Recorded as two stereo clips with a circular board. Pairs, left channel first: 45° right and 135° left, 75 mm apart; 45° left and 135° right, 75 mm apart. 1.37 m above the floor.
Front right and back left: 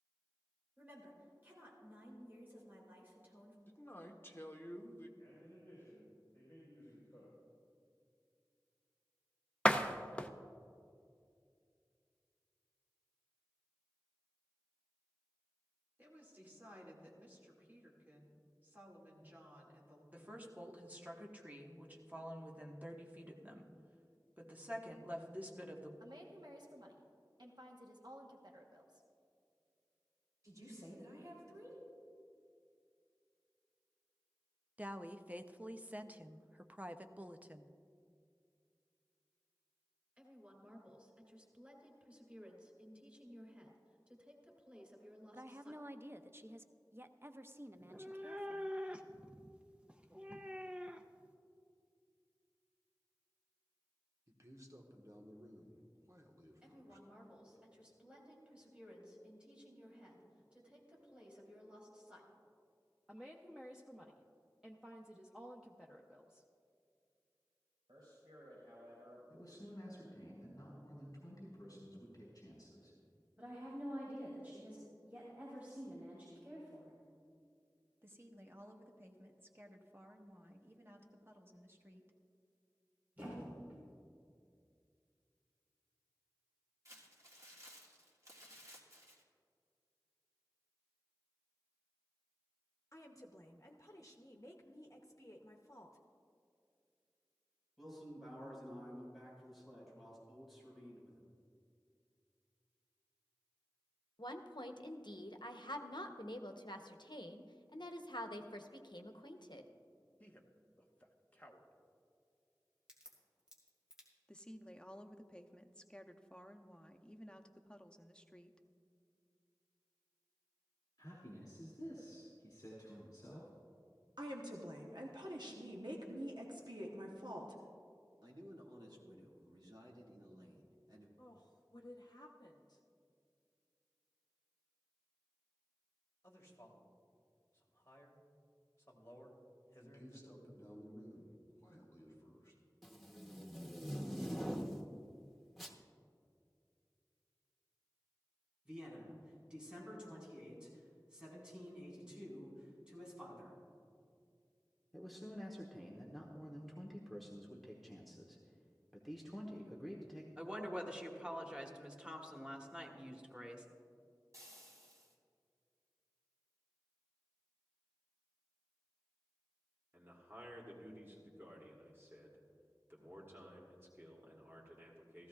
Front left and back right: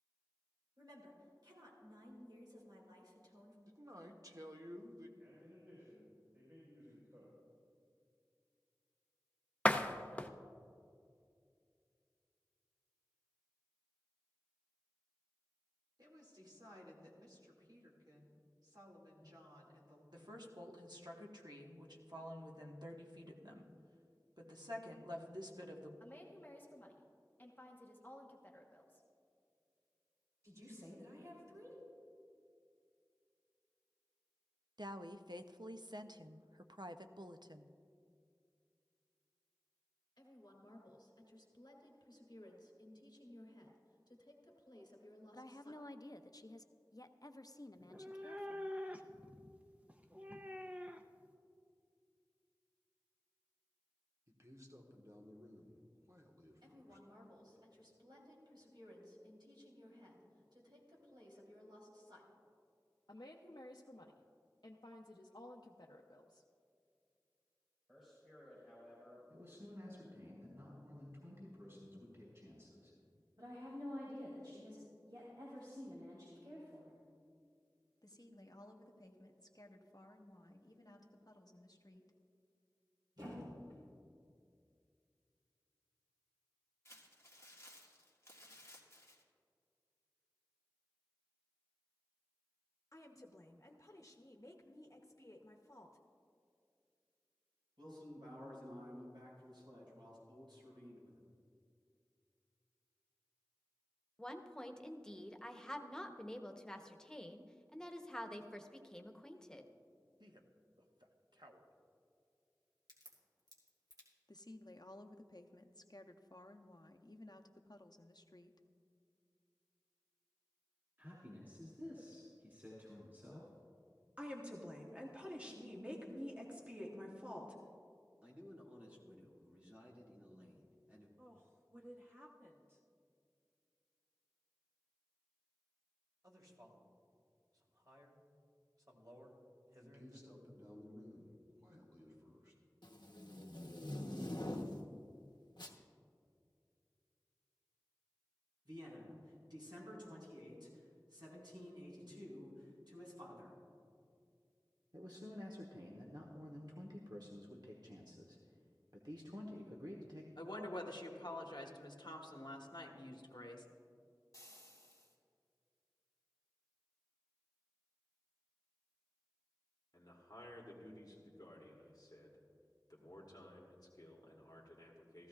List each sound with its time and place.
0.8 s a woman speaking: 160° right, 3 m
3.7 s a man speaking: 105° right, 1.0 m
5.2 s a man speaking: 100° right, 4 m
9.7 s a door slam: 5° left, 0.5 m
16.0 s a woman speaking: 160° right, 2 m
20.1 s a woman speaking: 155° right, 1.4 m
26.0 s a woman speaking: 110° left, 1.1 m
30.4 s a woman speaking: straight behind, 3 m
34.8 s a woman speaking: 155° right, 0.5 m
40.2 s a woman speaking: 65° left, 2.5 m
45.3 s a woman speaking: 75° left, 0.5 m
47.7 s a cat meowing: 175° right, 0.6 m
54.3 s a man speaking: straight behind, 1.4 m
56.6 s a woman speaking: 150° right, 3.5 m
63.1 s a woman speaking: 55° left, 0.6 m
67.9 s a man speaking: 140° left, 3.5 m
69.3 s a man speaking: 90° right, 4.5 m
73.4 s a woman speaking: 160° right, 2.5 m
78.0 s a woman speaking: 75° left, 1.1 m
83.2 s a thud: 160° right, 4 m
86.8 s crumpling: 95° left, 1.6 m
92.9 s a woman speaking: 5° left, 0.7 m
97.8 s a man speaking: 135° right, 5 m
104.2 s a woman speaking: 35° right, 0.8 m
110.2 s a man speaking: 115° right, 1.0 m
112.9 s a crack: 150° right, 2 m
114.3 s a woman speaking: 30° left, 0.6 m
121.0 s a man speaking: 75° right, 2.5 m
124.2 s a woman speaking: 150° left, 1.0 m
128.2 s a man speaking: 150° left, 2 m
131.2 s a woman speaking: 75° right, 0.9 m
136.2 s a man speaking: 100° right, 1.9 m
139.8 s a man speaking: 100° right, 3 m
142.8 s tape being pulled: 45° left, 0.9 m
148.7 s a man speaking: 145° right, 4.5 m
154.9 s a man speaking: 135° right, 1.0 m
160.4 s a woman speaking: 55° left, 1.2 m
164.3 s frying: 85° left, 2.5 m
169.9 s a man speaking: 75° left, 1.5 m